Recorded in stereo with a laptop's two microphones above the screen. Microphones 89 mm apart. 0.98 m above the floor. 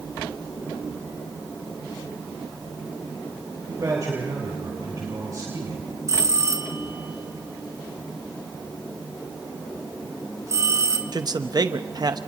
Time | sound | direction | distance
3.7 | a man speaking | 35° right (ahead or behind) | 4 m
6.1 | a bell | 35° right (ahead or behind) | 1.9 m
11.1 | a man speaking | 45° right (ahead or behind) | 0.9 m